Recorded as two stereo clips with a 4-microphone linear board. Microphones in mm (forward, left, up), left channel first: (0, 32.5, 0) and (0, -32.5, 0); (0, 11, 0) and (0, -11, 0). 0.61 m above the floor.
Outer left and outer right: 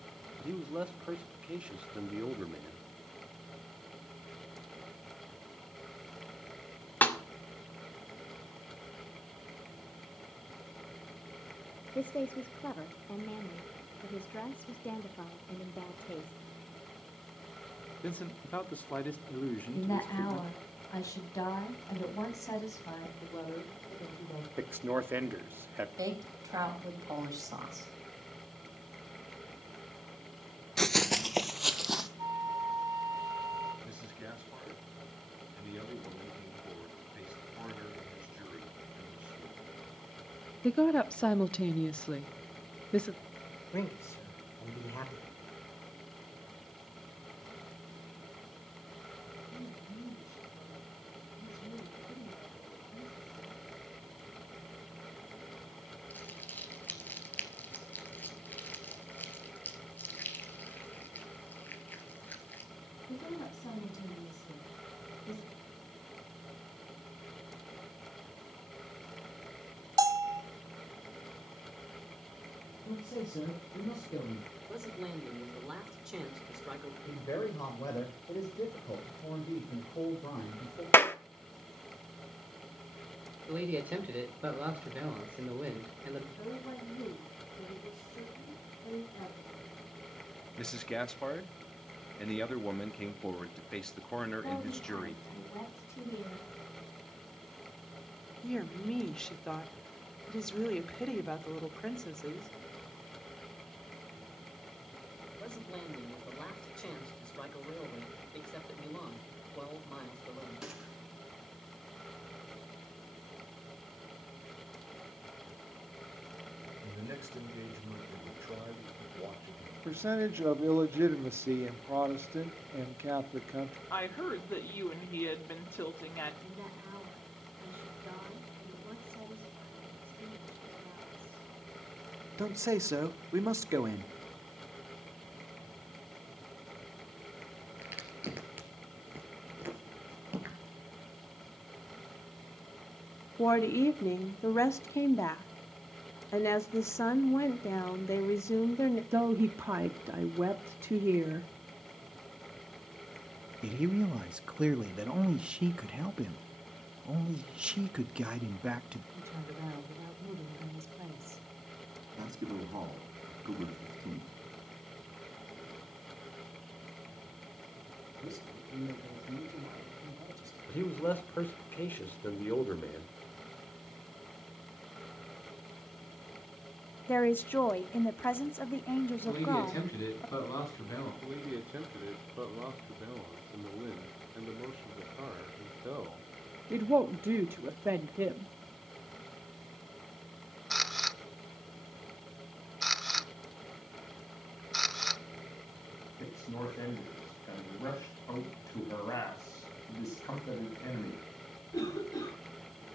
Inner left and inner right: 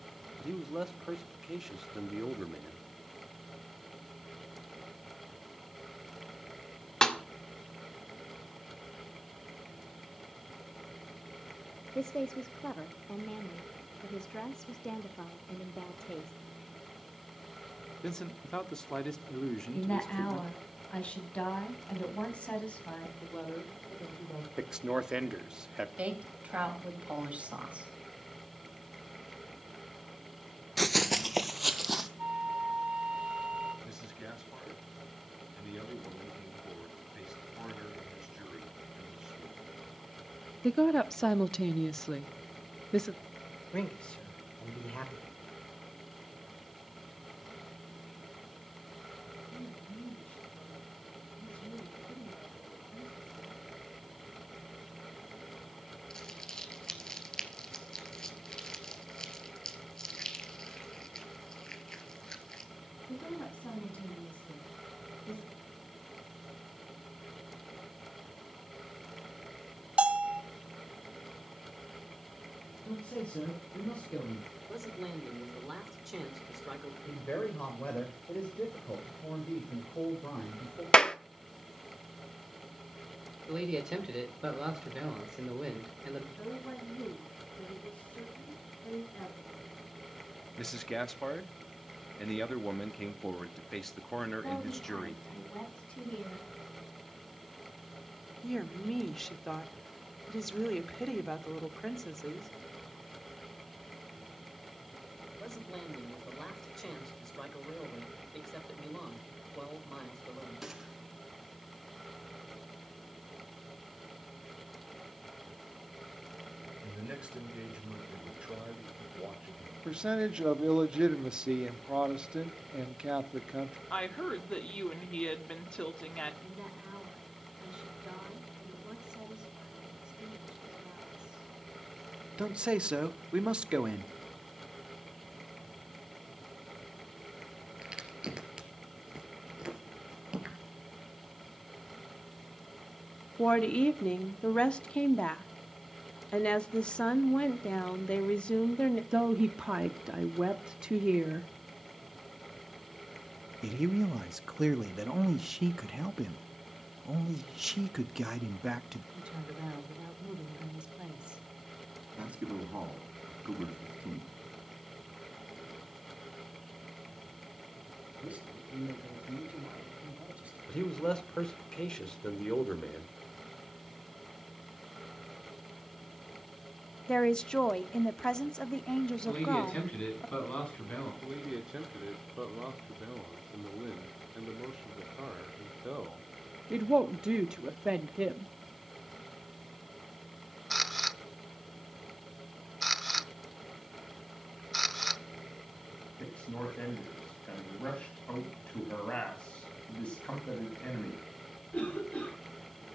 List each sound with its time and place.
0.4 s a man speaking: 15° right (ahead or behind), 1.1 m
7.0 s a snare drum: 30° left (ahead or behind), 1.6 m
11.9 s a woman speaking: 25° left (ahead or behind), 0.9 m
18.0 s a man speaking: 25° left (ahead or behind), 1.1 m
19.7 s a woman speaking: 60° left (ahead or behind), 4 m
23.2 s a woman speaking: 60° left (ahead or behind), 2.5 m
24.6 s a man speaking: 35° right (ahead or behind), 0.9 m
26.0 s a woman speaking: 65° right (ahead or behind), 4 m
30.8 s running footsteps: 5° left (ahead or behind), 0.5 m; by 32.1 s 5° right (ahead or behind), 1.6 m
32.2 s a flute: 65° right (ahead or behind), 2.5 m
33.8 s a man speaking: 15° right (ahead or behind), 5 m
40.6 s a woman speaking: 15° left (ahead or behind), 0.6 m
43.7 s a man speaking: 45° left (ahead or behind), 2.0 m
49.5 s a woman speaking: 70° left (ahead or behind), 7.5 m
56.1 s crumpling: 30° left (ahead or behind), 2 m
63.1 s a woman speaking: 75° left (ahead or behind), 6.5 m
70.0 s a bell: 70° right (ahead or behind), 2.5 m
72.8 s a man speaking: 85° left, 6 m
74.7 s a man speaking: 10° right (ahead or behind), 2.5 m
77.0 s a man speaking: 70° left (ahead or behind), 3 m
80.9 s a clap: 35° left (ahead or behind), 0.8 m
83.5 s a man speaking: 25° right (ahead or behind), 1.9 m
86.4 s a woman speaking: 80° left, 8.5 m
90.6 s a man speaking: 10° left (ahead or behind), 1.0 m
94.4 s a woman speaking: 45° left (ahead or behind), 5 m
98.4 s a woman speaking: 10° left (ahead or behind), 1.4 m
105.4 s a man speaking: 15° left (ahead or behind), 3 m
110.6 s a gunshot: 10° right (ahead or behind), 5.5 m
116.8 s a man speaking: 45° right (ahead or behind), 3 m
119.8 s a man speaking: 40° right (ahead or behind), 0.9 m
123.9 s a woman speaking: 40° left (ahead or behind), 1.5 m
126.4 s a woman speaking: 25° right (ahead or behind), 6.5 m
132.4 s a man speaking: 50° right (ahead or behind), 0.8 m
137.8 s a crack: 30° right (ahead or behind), 3 m
143.4 s a woman speaking: 45° left (ahead or behind), 0.8 m
149.1 s a woman speaking: 40° right (ahead or behind), 0.8 m
153.6 s a man speaking: 15° right (ahead or behind), 0.6 m
159.1 s a woman speaking: 50° right (ahead or behind), 2 m
162.2 s a man speaking: 80° right, 4 m
168.2 s a man speaking: 70° right (ahead or behind), 4 m
170.7 s a man speaking: 30° left (ahead or behind), 2 m
177.1 s a woman speaking: 35° left (ahead or behind), 0.8 m
179.3 s a man speaking: 65° left (ahead or behind), 6 m
181.2 s a man speaking: 30° right (ahead or behind), 1.1 m
186.7 s a woman speaking: 35° right (ahead or behind), 0.6 m
190.7 s a camera shutter: centre (ahead or behind), 0.6 m
196.2 s a man speaking: 60° left (ahead or behind), 3.5 m
201.7 s a cough: 70° left (ahead or behind), 6 m